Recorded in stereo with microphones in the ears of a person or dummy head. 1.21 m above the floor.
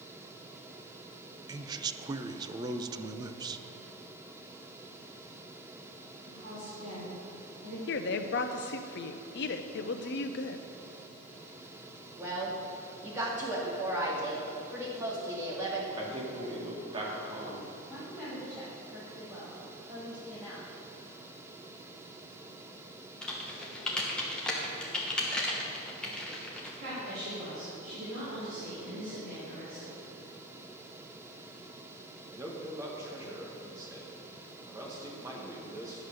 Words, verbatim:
Anxious queries arose to my lips. Here, they have brought the soup for you. Eat it. It will do you good. Well, you got to it before I did. Pretty close to the eleven. I think we'll need to back home. I'm going to check perfectly well. Let me see it now. Cracked as she was, she did not want to see innocent man arrested. I don't know about treasure, he said. About Steve might do this.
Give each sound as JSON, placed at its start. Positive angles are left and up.
{"t": 1.5, "sound": "a man speaking", "side_deg": -20, "distance_m": 0.5}
{"t": 6.2, "sound": "a woman speaking", "side_deg": -50, "distance_m": 3.5}
{"t": 7.9, "sound": "a woman speaking", "side_deg": 60, "distance_m": 0.7}
{"t": 12.2, "sound": "a woman speaking", "side_deg": -15, "distance_m": 2.5}
{"t": 16.0, "sound": "a man speaking", "side_deg": -35, "distance_m": 2.0}
{"t": 17.9, "sound": "a woman speaking", "side_deg": -15, "distance_m": 4.0}
{"t": 23.2, "sound": "typing on a keyboard", "side_deg": 5, "distance_m": 1.2}
{"t": 26.8, "sound": "a woman speaking", "side_deg": -70, "distance_m": 3.0}
{"t": 32.3, "sound": "a man speaking", "side_deg": -15, "distance_m": 1.7}